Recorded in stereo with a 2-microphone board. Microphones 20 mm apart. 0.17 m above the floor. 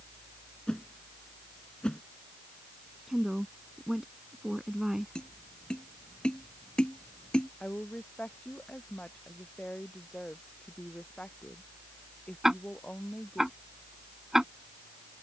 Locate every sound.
0.7 s a whoosh: 55° left (ahead or behind)
3.1 s a woman speaking: 25° right (ahead or behind)
5.2 s tapping: 50° left (ahead or behind)
7.6 s a woman speaking: 75° left (ahead or behind)
12.4 s ticking: 25° right (ahead or behind)